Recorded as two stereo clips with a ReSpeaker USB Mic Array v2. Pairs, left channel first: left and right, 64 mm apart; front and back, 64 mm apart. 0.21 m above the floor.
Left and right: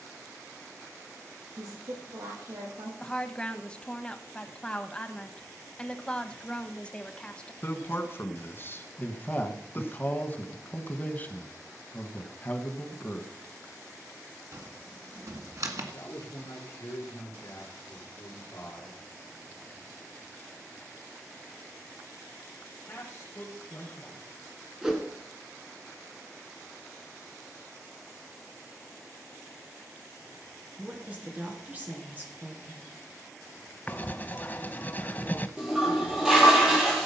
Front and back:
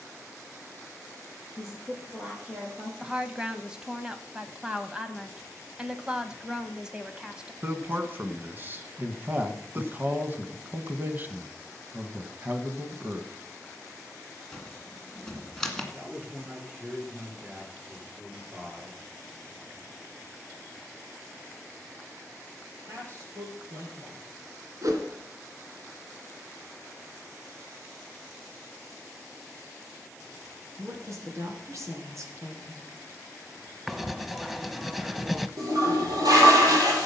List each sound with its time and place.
1.6 s a woman speaking: 105° right, 7.5 m
3.0 s a woman speaking: 130° left, 0.9 m
7.6 s a man speaking: 135° left, 1.6 m
9.0 s a man speaking: 140° left, 1.4 m
14.5 s a cupboard door: 80° right, 1.9 m
15.9 s a man speaking: 120° left, 4 m
22.8 s a man speaking: 155° left, 5 m
24.8 s a whoosh: 170° right, 1.8 m
30.8 s a woman speaking: 150° right, 3.5 m
33.9 s writing: 95° left, 0.6 m
35.6 s a toilet flushing: 170° right, 4 m